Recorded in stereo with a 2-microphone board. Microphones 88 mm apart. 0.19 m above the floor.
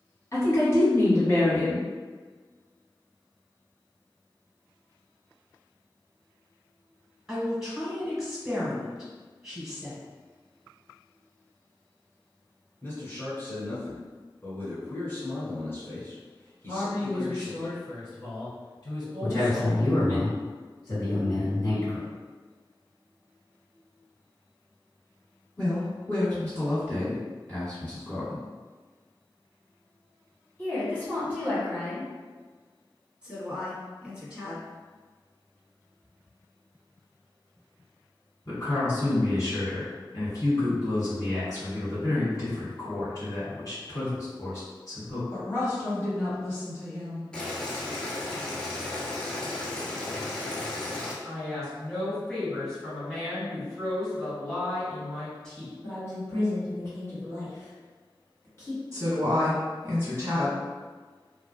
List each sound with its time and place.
0.3 s a woman speaking: 35° left (ahead or behind), 1.4 m
7.3 s a woman speaking: 5° right (ahead or behind), 1.0 m
12.8 s a man speaking: 25° left (ahead or behind), 1.3 m
16.7 s a man speaking: 50° left (ahead or behind), 1.5 m
19.2 s a man speaking: 40° left (ahead or behind), 1.7 m
25.6 s a man speaking: 20° left (ahead or behind), 1.8 m
30.6 s a woman speaking: 20° left (ahead or behind), 1.2 m
33.2 s a woman speaking: 10° right (ahead or behind), 1.7 m
38.5 s a man speaking: 45° left (ahead or behind), 1.9 m
45.3 s a woman speaking: 25° left (ahead or behind), 1.9 m
47.3 s boiling: 10° left (ahead or behind), 0.8 m
51.2 s a woman speaking: 5° left (ahead or behind), 1.6 m
55.8 s a woman speaking: 30° left (ahead or behind), 1.7 m
58.9 s a woman speaking: 20° right (ahead or behind), 1.5 m